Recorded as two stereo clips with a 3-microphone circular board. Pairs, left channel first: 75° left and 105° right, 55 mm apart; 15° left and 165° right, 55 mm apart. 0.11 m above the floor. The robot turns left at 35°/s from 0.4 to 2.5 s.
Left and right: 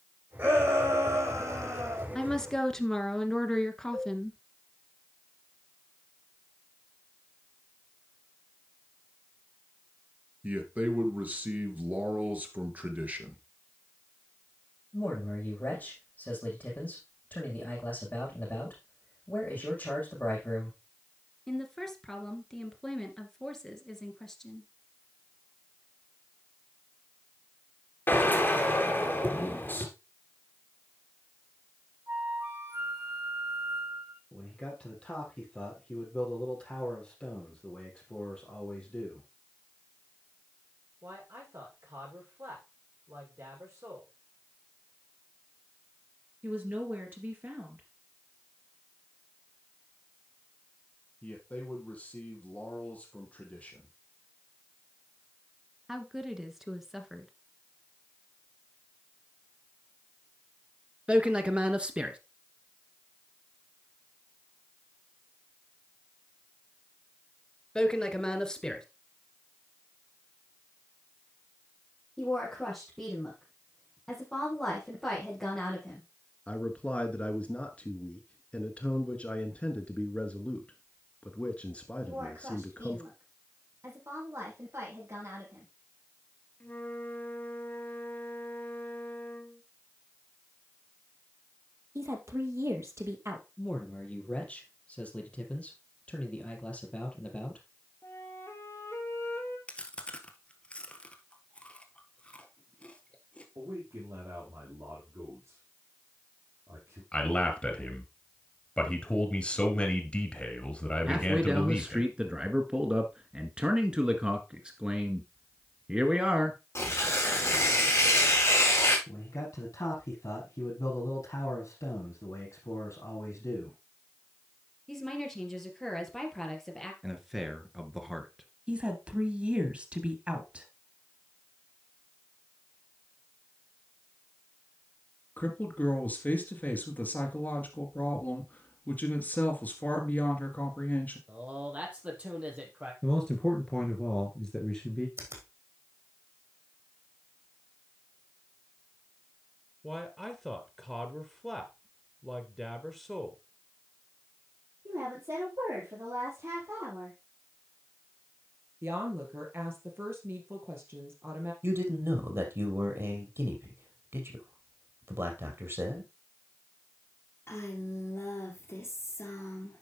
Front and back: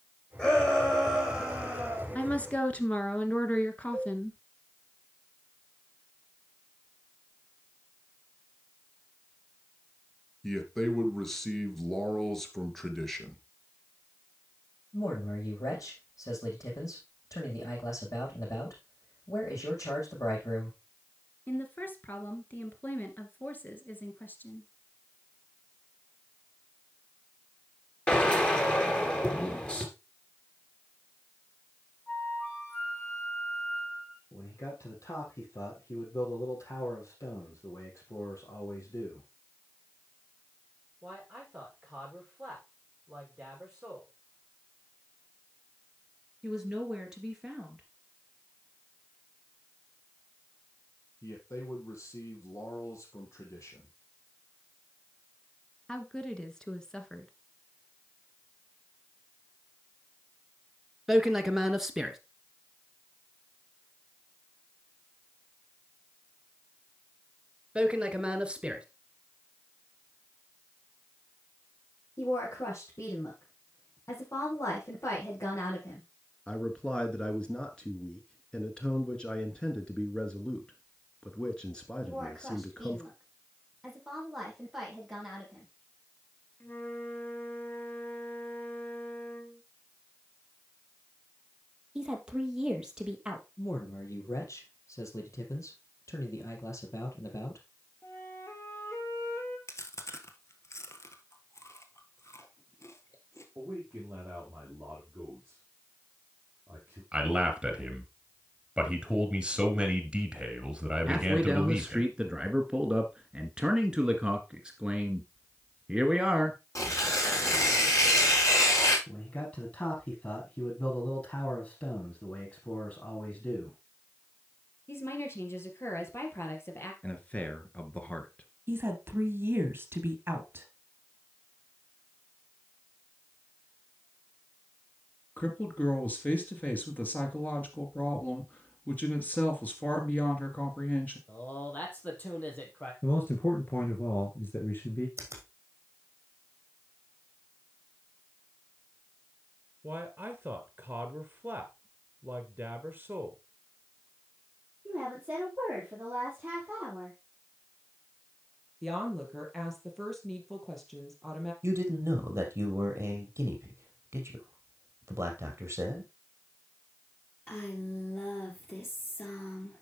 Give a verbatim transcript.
I must go tomorrow and order your coffin. Yet they would receive laurels from tradition. Mortimer, you wretch, says Lady Tippins, turning the eyeglass about and about. Where is your charge the bridegroom? In the first problem, the employment of forces is in question. When he got to the top, he thought he would build a little tower of stones, the way explorers always do. Why, I thought cod were flat, like Dabber's soul. He was nowhere to be found. Yet they would receive laurels from tradition. How good it is to have suffered. Spoken like a man of spirit. Spoken like a man of spirit. He wore a crushed, beaten look, as if all the life and fight had gone out of him. I replied that I was not too weak, in a tone which I intended to be resolute, but which, in spite of me, seemed to comfort. As if all the life and fight had gone out of him. He's had three years to be out. Mortimer, you wretch, says Lady Tippins, turning the eyeglass about and about. Awake and let out my lot of goats. I, I laughed at him, but he told me so many details that I began to believe him. Halfway down the street, the driver pulled up, and turning to Lecoq, exclaimed, "Here we are." When he got to the top, he thought he would build a little tower of stones, the way explorers always do. These minor changes occur as byproducts of act- an affair of the heart. He's had three years to be out. Crippled girl was face to face with a psychological problem, which in itself was far beyond her comprehension. Oh, that's the tune, is it, Quack? The most important point of all is that we should be... Why, I thought cod were flat, like Dabber's soul. You haven't said a word for the last half hour. The onlooker asked the first needful questions automatically. You didn't know that you were a guinea pig, did you? The Black Doctor said. I love this song.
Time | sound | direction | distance
0.4 | a shout | 50° right | 4 m
2.1 | a woman speaking | 15° left | 1.3 m
3.9 | a cowbell | 85° right | 6.5 m
10.4 | a man speaking | 70° right | 1.9 m
14.9 | a man speaking | 15° left | 5.5 m
21.5 | a woman speaking | 5° right | 2.0 m
28.1 | a drill | 70° left | 2 m
32.1 | a flute | 60° right | 3.5 m
34.3 | a man speaking | 5° left | 4 m
41.0 | a man speaking | 90° right | 6 m
46.4 | a woman speaking | 90° right | 2 m
51.2 | a man speaking | 10° left | 2.5 m
55.9 | a woman speaking | 40° right | 1.2 m
61.1 | a man speaking | 95° right | 1.1 m
67.8 | a man speaking | 140° left | 1.3 m
72.2 | a woman speaking | 5° right | 4 m
76.5 | a man speaking | 65° left | 1.1 m
82.0 | a woman speaking | 80° right | 5.5 m
86.6 | a flute | 40° left | 2.0 m
92.0 | a woman speaking | 90° right | 2.5 m
93.6 | a man speaking | 10° left | 2.5 m
98.0 | a flute | 50° left | 1.8 m
99.7 | chewing | 10° left | 1.2 m
103.5 | a man speaking | 105° right | 4 m
107.1 | a man speaking | 125° left | 1.7 m
111.1 | a man speaking | 125° right | 1.1 m
116.8 | tearing paper | 40° left | 4.5 m
119.1 | a man speaking | 70° left | 3.5 m
124.9 | a woman speaking | 10° right | 2.5 m
127.0 | a man speaking | 25° right | 1.5 m
128.7 | a woman speaking | 160° right | 1.9 m
135.4 | a woman speaking | 50° left | 1.7 m
141.3 | a man speaking | 45° right | 3 m
143.0 | a man speaking | 5° left | 1.4 m
145.2 | a finger snap | 130° right | 3 m
149.8 | a man speaking | 170° left | 1.3 m
154.8 | a woman speaking | 105° right | 4 m
158.8 | a woman speaking | 75° right | 2 m
161.6 | a man speaking | 130° right | 2.5 m
167.5 | a woman speaking | 55° left | 2.5 m